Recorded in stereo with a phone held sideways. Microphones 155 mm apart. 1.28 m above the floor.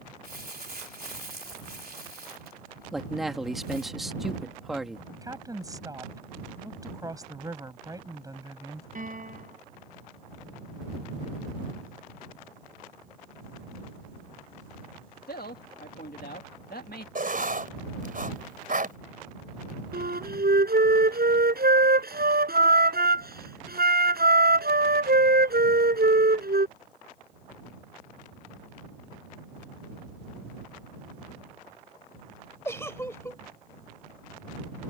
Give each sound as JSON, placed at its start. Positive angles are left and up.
{"t": 0.2, "sound": "crumpling", "side_deg": -85}
{"t": 2.9, "sound": "a man speaking", "side_deg": 0}
{"t": 5.1, "sound": "a woman speaking", "side_deg": -25}
{"t": 8.9, "sound": "a piano", "side_deg": -60}
{"t": 15.3, "sound": "a man speaking", "side_deg": 80}
{"t": 17.1, "sound": "writing", "side_deg": -65}
{"t": 19.9, "sound": "a flute", "side_deg": -85}
{"t": 32.6, "sound": "a giggle", "side_deg": 15}